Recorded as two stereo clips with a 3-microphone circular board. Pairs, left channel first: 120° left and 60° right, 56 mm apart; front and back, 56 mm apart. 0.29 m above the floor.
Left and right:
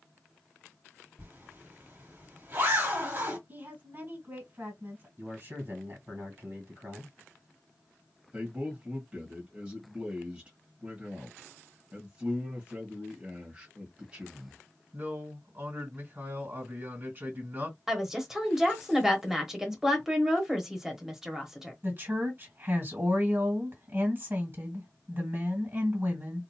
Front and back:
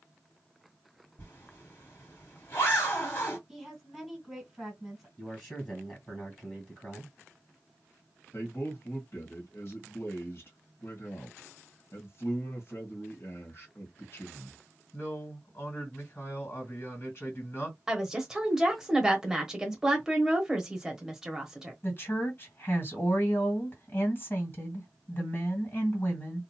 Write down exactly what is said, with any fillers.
He has many great fragments. You are sure then that Bernard committed the crime? They both looked at it as it blazed, went out, and flew in a feathery ash up the chimney. No, honored Mikhail Avianich, I do not... I was just telling Jackson about the match against Blackburn Rovers, he said to Mister Rossiter. The church has aureoled and sainted the men and women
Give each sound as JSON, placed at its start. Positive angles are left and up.
{"t": 1.2, "sound": "a zipper", "azimuth_deg": -35, "distance_m": 1.9}
{"t": 3.5, "sound": "a woman speaking", "azimuth_deg": -90, "distance_m": 1.9}
{"t": 5.2, "sound": "a man speaking", "azimuth_deg": -80, "distance_m": 1.9}
{"t": 8.3, "sound": "a man speaking", "azimuth_deg": 0, "distance_m": 1.5}
{"t": 14.9, "sound": "a man speaking", "azimuth_deg": -25, "distance_m": 2.0}
{"t": 17.9, "sound": "a woman speaking", "azimuth_deg": -125, "distance_m": 0.9}
{"t": 21.8, "sound": "a woman speaking", "azimuth_deg": -25, "distance_m": 2.0}